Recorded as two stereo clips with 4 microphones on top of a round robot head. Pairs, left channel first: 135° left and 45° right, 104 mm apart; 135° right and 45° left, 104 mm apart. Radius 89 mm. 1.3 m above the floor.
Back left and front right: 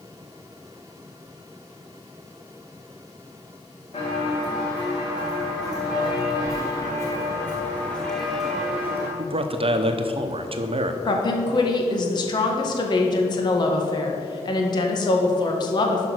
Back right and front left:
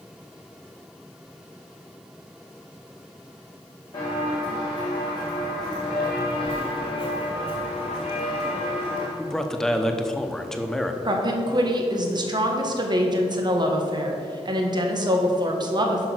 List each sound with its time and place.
3.9 s footsteps: 175° left, 4 m; by 9.1 s 100° right, 1.5 m
9.2 s a man speaking: 50° right, 0.9 m
11.1 s a woman speaking: 90° left, 1.5 m